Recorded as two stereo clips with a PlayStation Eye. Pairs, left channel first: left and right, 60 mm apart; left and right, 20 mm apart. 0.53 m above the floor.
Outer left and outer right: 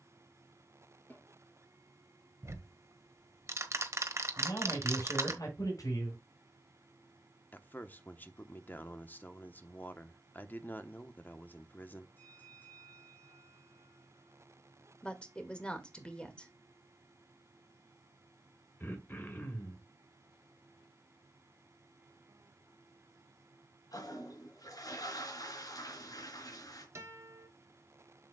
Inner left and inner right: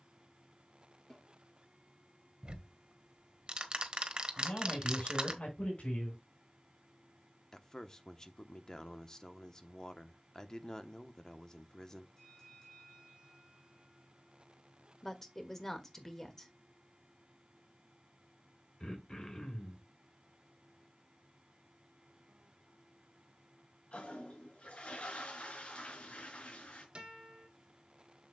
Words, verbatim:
Now, my dear sir, I put it to you. At first, when she put me down on a stone in some water, I did not know that I was in prison. But it was not to be yet.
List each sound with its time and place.
1.1 s a snare drum: 30° left (ahead or behind), 3 m
2.4 s ticking: 50° right (ahead or behind), 1.2 m
4.4 s a man speaking: 65° left (ahead or behind), 4.5 m
7.5 s a man speaking: 30° left (ahead or behind), 0.8 m
12.2 s a bell: 35° left (ahead or behind), 6 m
15.0 s a woman speaking: 15° left (ahead or behind), 1.7 m
18.8 s throat clearing: 30° left (ahead or behind), 1.8 m
23.9 s a toilet flushing: 80° left, 3.5 m
26.9 s a guitar: 45° right (ahead or behind), 3 m